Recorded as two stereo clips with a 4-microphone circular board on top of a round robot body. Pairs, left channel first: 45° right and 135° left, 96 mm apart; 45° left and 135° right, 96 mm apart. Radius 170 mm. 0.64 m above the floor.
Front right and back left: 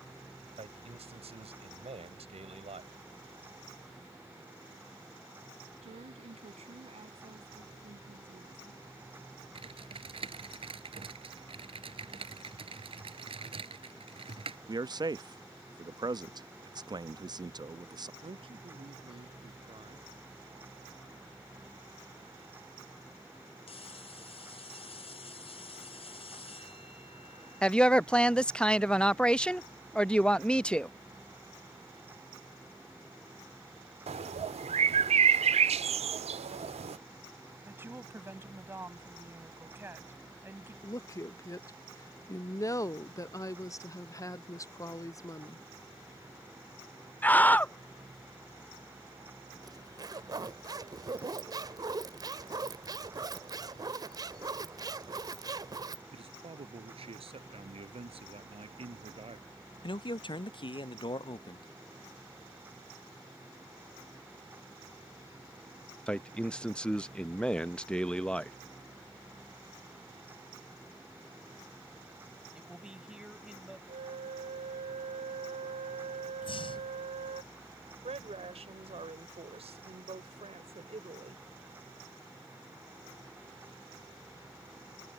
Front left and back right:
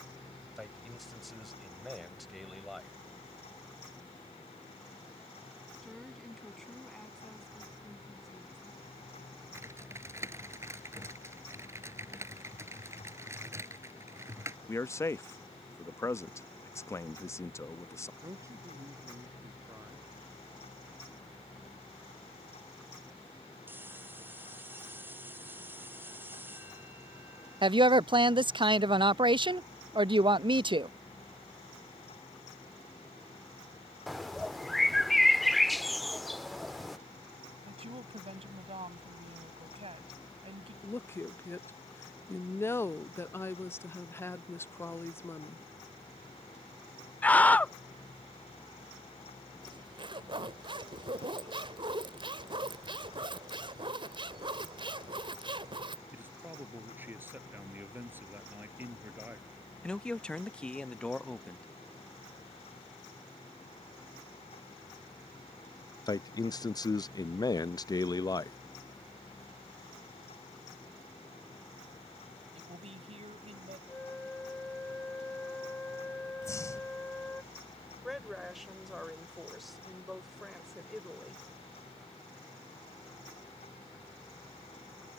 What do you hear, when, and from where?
0.6 s a man speaking: 135° left
5.8 s a woman speaking: 130° left
9.6 s typing on a keyboard: 160° left
14.7 s a man speaking: 100° left
18.2 s a man speaking: 165° left
23.7 s a bell: 65° right
27.6 s a woman speaking: 125° right
34.1 s a bird: 135° left
37.6 s a woman speaking: 160° right
40.8 s a woman speaking: 10° right
47.2 s a scream: 5° right
49.6 s a zipper: 175° right
56.1 s a man speaking: 155° left
59.8 s a man speaking: 35° right
66.1 s a man speaking: 30° left
72.5 s a man speaking: 145° right
73.9 s a flute: 125° left
76.4 s breathing: 15° right
78.0 s a woman speaking: 135° left